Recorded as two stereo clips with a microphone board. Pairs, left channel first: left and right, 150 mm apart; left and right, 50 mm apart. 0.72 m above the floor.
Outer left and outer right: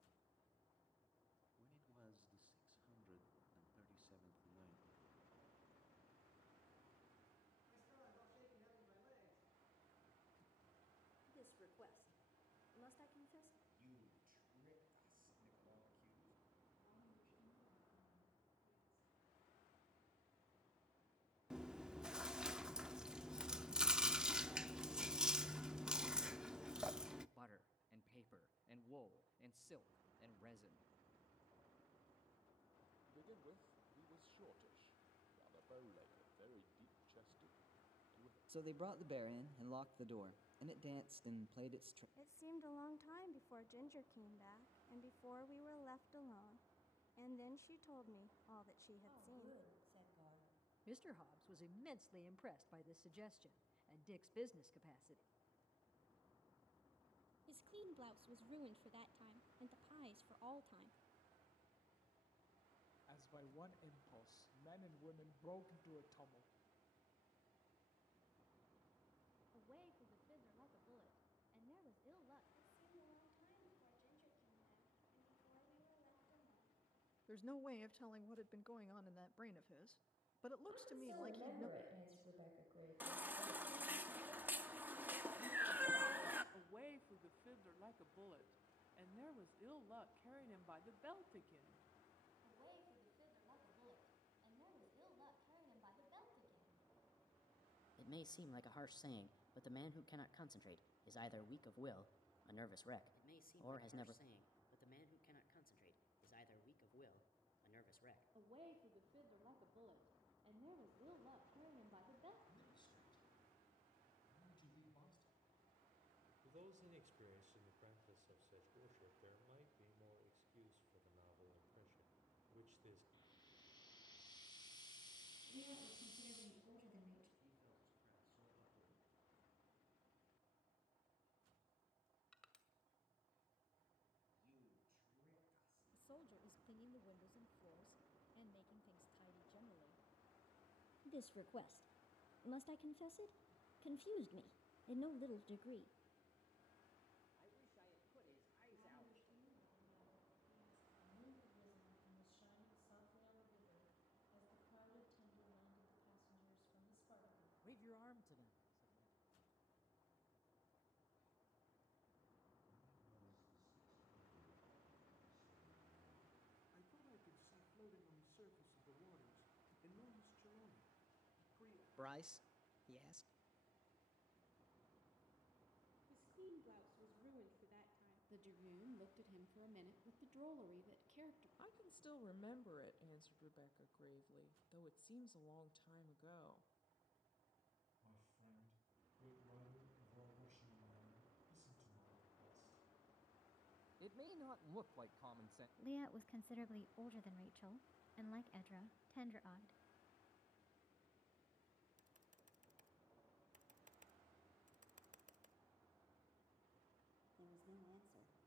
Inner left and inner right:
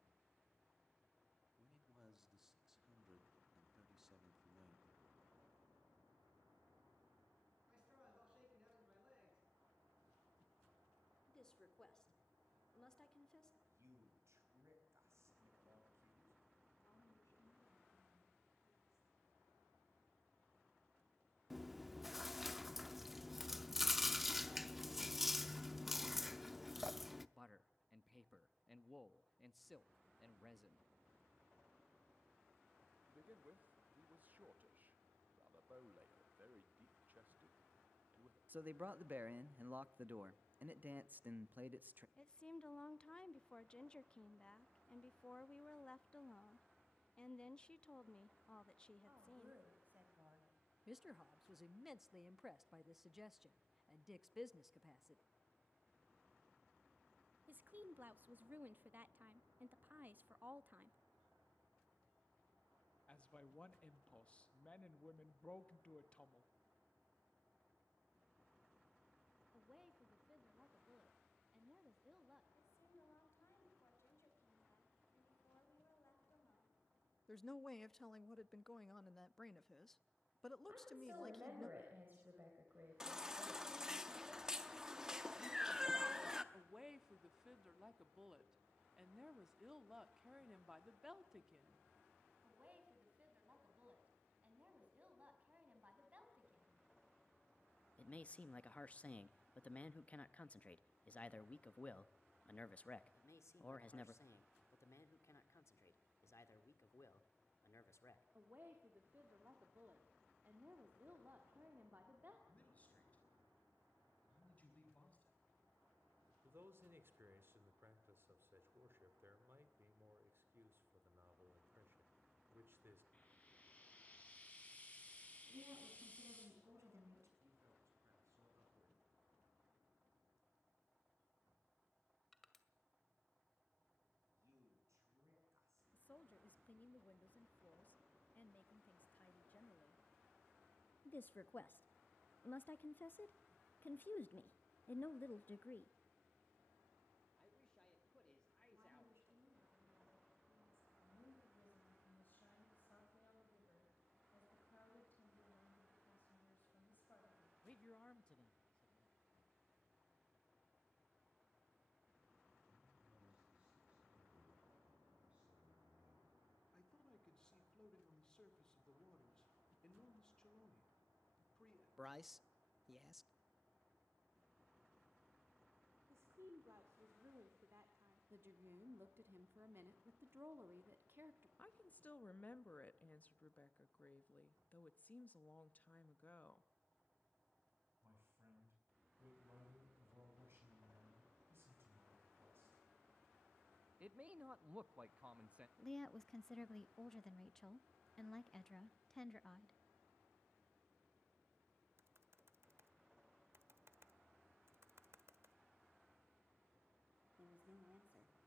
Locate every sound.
1.6 s a man speaking: 10° right (ahead or behind), 1.6 m
7.7 s a man speaking: 20° right (ahead or behind), 10 m
11.3 s a woman speaking: 15° left (ahead or behind), 2 m
13.6 s a man speaking: 70° right (ahead or behind), 4.5 m
16.8 s a woman speaking: 80° left, 6.5 m
21.5 s chewing: 5° right (ahead or behind), 0.6 m
27.4 s a man speaking: centre (ahead or behind), 0.8 m
33.1 s a man speaking: 35° right (ahead or behind), 0.7 m
38.5 s a man speaking: 40° right (ahead or behind), 0.6 m
42.2 s a woman speaking: 20° left (ahead or behind), 0.6 m
49.1 s a woman speaking: 40° right (ahead or behind), 4 m
50.9 s a woman speaking: 5° right (ahead or behind), 0.7 m
57.5 s a woman speaking: 40° right (ahead or behind), 0.6 m
63.1 s a man speaking: 25° left (ahead or behind), 1.1 m
69.5 s a woman speaking: 10° right (ahead or behind), 1.1 m
72.5 s a woman speaking: 60° left (ahead or behind), 5 m
77.3 s a woman speaking: 5° left (ahead or behind), 0.6 m
80.7 s a woman speaking: 40° right (ahead or behind), 4 m
83.0 s a baby crying: 10° right (ahead or behind), 1.1 m
86.5 s a woman speaking: 10° right (ahead or behind), 1.2 m
92.4 s a woman speaking: 30° right (ahead or behind), 4.5 m
98.0 s a man speaking: 25° left (ahead or behind), 0.8 m
103.1 s a man speaking: 70° left (ahead or behind), 1.7 m
108.3 s a woman speaking: 40° right (ahead or behind), 2 m
112.5 s a man speaking: 30° left (ahead or behind), 6 m
116.4 s a man speaking: 50° right (ahead or behind), 2 m
123.1 s frying: 30° left (ahead or behind), 5 m
125.5 s a woman speaking: 70° right (ahead or behind), 7.5 m
127.4 s a man speaking: 75° right (ahead or behind), 7 m
132.3 s crushing: 5° left (ahead or behind), 2.0 m
134.3 s a man speaking: 80° right, 9.5 m
135.9 s a woman speaking: 35° left (ahead or behind), 0.9 m
141.1 s a woman speaking: 40° left (ahead or behind), 0.5 m
147.4 s a man speaking: 15° left (ahead or behind), 1.4 m
148.7 s a woman speaking: 55° right (ahead or behind), 9 m
151.0 s a woman speaking: 40° left (ahead or behind), 4 m
157.6 s a man speaking: 20° left (ahead or behind), 1.0 m
162.7 s a man speaking: 25° right (ahead or behind), 8.5 m
166.7 s a man speaking: 15° left (ahead or behind), 2.5 m
172.0 s a man speaking: 5° right (ahead or behind), 0.6 m
176.1 s a woman speaking: 65° right (ahead or behind), 1.8 m
178.3 s a woman speaking: 50° right (ahead or behind), 1.5 m
181.6 s a woman speaking: 30° left (ahead or behind), 0.7 m
188.0 s a man speaking: 50° right (ahead or behind), 4.5 m
194.0 s a man speaking: 25° right (ahead or behind), 0.5 m
195.8 s a woman speaking: 10° left (ahead or behind), 0.5 m
202.0 s typing on a keyboard: 55° right (ahead or behind), 1.1 m
207.4 s a woman speaking: 30° right (ahead or behind), 1.7 m